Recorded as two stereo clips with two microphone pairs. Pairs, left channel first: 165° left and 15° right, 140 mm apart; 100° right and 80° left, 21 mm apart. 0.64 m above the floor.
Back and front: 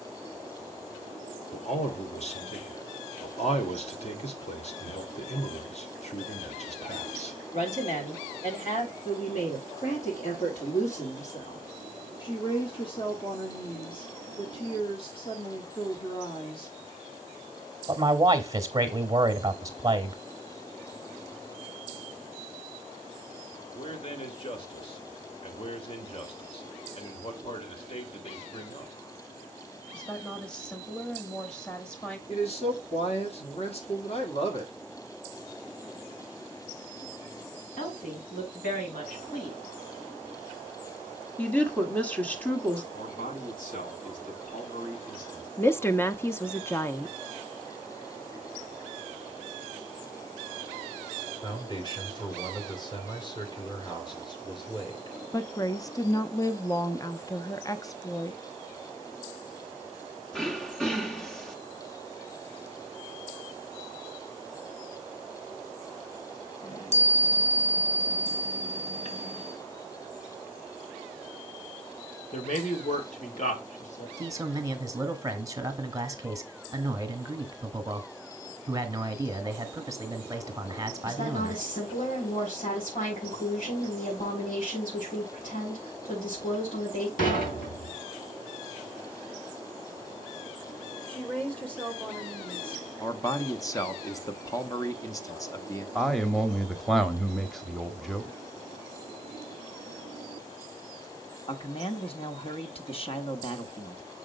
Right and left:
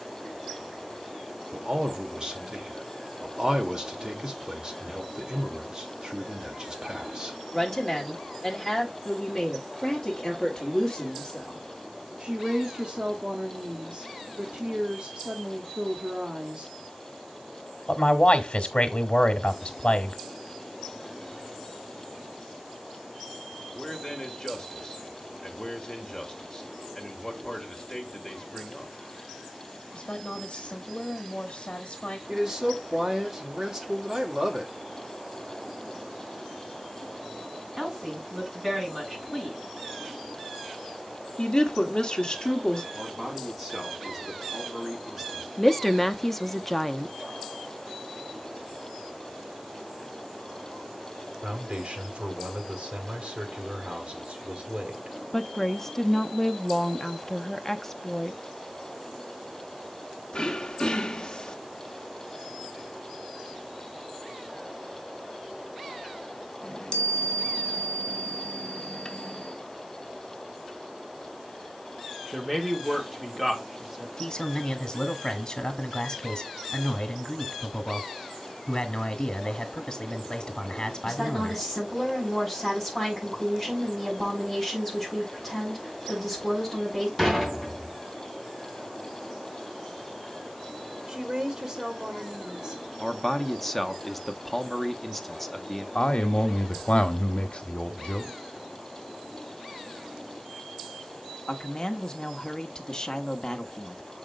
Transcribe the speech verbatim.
Oliver was sent ahead. I was to take his place and help the Emeralds through the Natchez Pass. Run to Maddie and have her. He made a frantic effort to loosen himself. She raised herself on her knees. The tears suddenly filled her eyes. But my wife is greatly worried about this plague. Where then is justice? And where is injustice? And in what part of the state did they spring up? Is that not a simpler and more satisfying? It is so quiet and restful that I love it. Elsie looked very much pleased. He did what Mister Struppel's body itself was the Calvary Institute. Mister Matthews was a giant. Foundation for one of the semicircular houses was laid. But Grace did not live long after her exploit. There may be work to be got, he said. So many of his little friends shut up in a glass case, annoyed and grieved Popopo, who had no idea they had purposely been placed upon the hats by the millionaire. Is that not a simpler and more satisfying conclusion than the abominations which we pretend to have disclosed on the base? She raised herself on her knees. Our body itself is the palmary instance of the... I am only the clown who makes the old joke. Our command was now hurried to the Shiloh battlefield.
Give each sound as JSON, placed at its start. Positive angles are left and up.
{"t": 1.5, "sound": "a man speaking", "azimuth_deg": 130, "distance_m": 1.9}
{"t": 7.5, "sound": "a woman speaking", "azimuth_deg": 180, "distance_m": 2.0}
{"t": 9.1, "sound": "a woman speaking", "azimuth_deg": 175, "distance_m": 2.0}
{"t": 12.2, "sound": "a woman speaking", "azimuth_deg": 115, "distance_m": 1.2}
{"t": 17.9, "sound": "a man speaking", "azimuth_deg": -80, "distance_m": 1.1}
{"t": 23.8, "sound": "a man speaking", "azimuth_deg": -160, "distance_m": 2.0}
{"t": 29.9, "sound": "a woman speaking", "azimuth_deg": -125, "distance_m": 1.3}
{"t": 32.3, "sound": "a man speaking", "azimuth_deg": 140, "distance_m": 1.9}
{"t": 37.8, "sound": "a woman speaking", "azimuth_deg": 160, "distance_m": 5.0}
{"t": 41.4, "sound": "a woman speaking", "azimuth_deg": -120, "distance_m": 1.5}
{"t": 42.9, "sound": "a man speaking", "azimuth_deg": 160, "distance_m": 4.0}
{"t": 45.6, "sound": "a woman speaking", "azimuth_deg": -170, "distance_m": 0.5}
{"t": 51.4, "sound": "a man speaking", "azimuth_deg": 105, "distance_m": 2.5}
{"t": 55.3, "sound": "a woman speaking", "azimuth_deg": -160, "distance_m": 0.5}
{"t": 60.3, "sound": "throat clearing", "azimuth_deg": -110, "distance_m": 0.9}
{"t": 66.6, "sound": "a chime", "azimuth_deg": -155, "distance_m": 1.3}
{"t": 72.3, "sound": "a man speaking", "azimuth_deg": 155, "distance_m": 2.0}
{"t": 74.2, "sound": "a man speaking", "azimuth_deg": -70, "distance_m": 1.4}
{"t": 81.0, "sound": "a woman speaking", "azimuth_deg": 170, "distance_m": 5.0}
{"t": 87.2, "sound": "dishes clattering", "azimuth_deg": 165, "distance_m": 4.0}
{"t": 91.1, "sound": "a woman speaking", "azimuth_deg": 85, "distance_m": 1.3}
{"t": 93.0, "sound": "a man speaking", "azimuth_deg": -175, "distance_m": 0.8}
{"t": 96.0, "sound": "a man speaking", "azimuth_deg": -110, "distance_m": 1.2}
{"t": 101.5, "sound": "a man speaking", "azimuth_deg": -155, "distance_m": 1.0}